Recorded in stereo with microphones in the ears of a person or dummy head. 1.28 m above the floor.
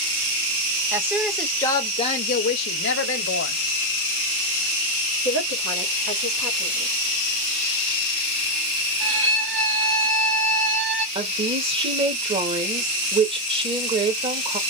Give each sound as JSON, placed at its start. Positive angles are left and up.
{"t": 0.9, "sound": "a woman speaking", "side_deg": -15, "distance_m": 0.9}
{"t": 5.2, "sound": "a woman speaking", "side_deg": -85, "distance_m": 2.0}
{"t": 9.0, "sound": "a violin", "side_deg": -65, "distance_m": 2.5}
{"t": 11.2, "sound": "a woman speaking", "side_deg": -30, "distance_m": 1.1}